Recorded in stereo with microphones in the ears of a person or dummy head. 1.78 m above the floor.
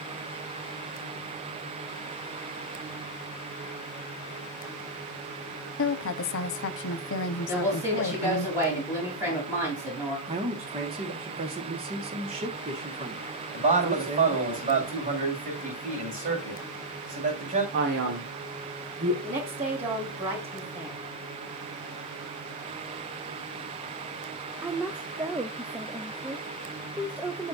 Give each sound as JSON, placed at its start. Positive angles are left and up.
{"t": 5.8, "sound": "a woman speaking", "side_deg": 65, "distance_m": 1.0}
{"t": 7.5, "sound": "a woman speaking", "side_deg": -10, "distance_m": 3.5}
{"t": 10.3, "sound": "a man speaking", "side_deg": -30, "distance_m": 1.5}
{"t": 13.5, "sound": "a man speaking", "side_deg": -35, "distance_m": 4.0}
{"t": 17.7, "sound": "a man speaking", "side_deg": -55, "distance_m": 1.5}
{"t": 19.2, "sound": "a woman speaking", "side_deg": -30, "distance_m": 4.0}
{"t": 24.6, "sound": "a woman speaking", "side_deg": -10, "distance_m": 0.6}